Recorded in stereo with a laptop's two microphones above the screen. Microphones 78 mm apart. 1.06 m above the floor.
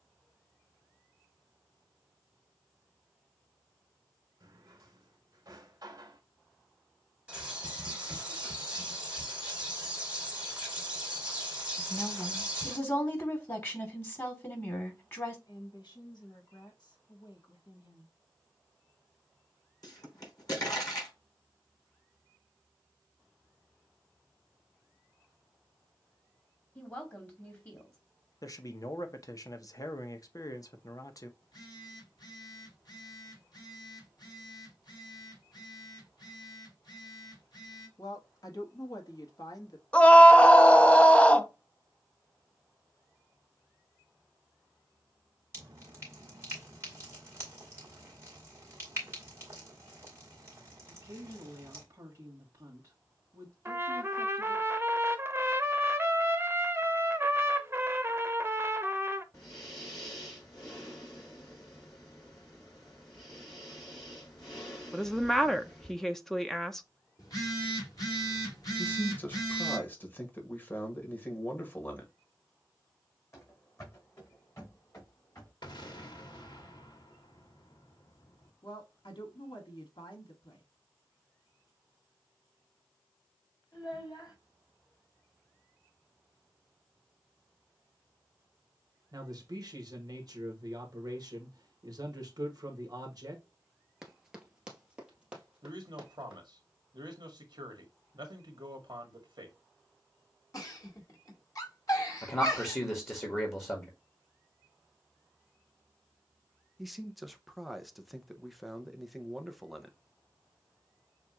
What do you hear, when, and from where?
4.4 s a drawer: 55° right (ahead or behind), 2 m
7.3 s a bird: 20° right (ahead or behind), 2 m
11.8 s a woman speaking: 35° left (ahead or behind), 2.5 m
15.5 s a woman speaking: 65° left (ahead or behind), 1.7 m
19.8 s a pop: 50° left (ahead or behind), 3.5 m
26.8 s a woman speaking: 30° left (ahead or behind), 2.5 m
28.4 s a man speaking: 45° left (ahead or behind), 0.7 m
31.4 s a phone buzzing: 60° left (ahead or behind), 2.5 m
38.0 s a woman speaking: 50° left (ahead or behind), 1.5 m
39.9 s a scream: 15° left (ahead or behind), 0.7 m
45.5 s dripping: 35° right (ahead or behind), 2 m
50.9 s a woman speaking: 35° right (ahead or behind), 1.6 m
53.6 s a trumpet: 30° right (ahead or behind), 0.8 m
59.3 s breathing: 50° left (ahead or behind), 4 m
64.9 s a woman speaking: 5° left (ahead or behind), 0.6 m
67.2 s a phone buzzing: 50° left (ahead or behind), 3 m
68.8 s a man speaking: 25° left (ahead or behind), 1.7 m
73.3 s running footsteps: 35° left (ahead or behind), 2.5 m; by 75.5 s 45° left (ahead or behind), 4.5 m
75.6 s an explosion: 65° left (ahead or behind), 1.1 m
78.6 s a woman speaking: 85° left, 1.8 m
83.7 s a child speaking: 50° left (ahead or behind), 2.5 m
89.1 s a man speaking: 50° right (ahead or behind), 1.6 m
94.0 s running footsteps: 10° right (ahead or behind), 1.0 m; by 96.4 s 15° right (ahead or behind), 2.5 m
95.6 s a man speaking: 65° right (ahead or behind), 1.7 m
100.5 s a giggle: 45° left (ahead or behind), 2 m
102.2 s a man speaking: 35° left (ahead or behind), 1.7 m
106.8 s a man speaking: centre (ahead or behind), 0.5 m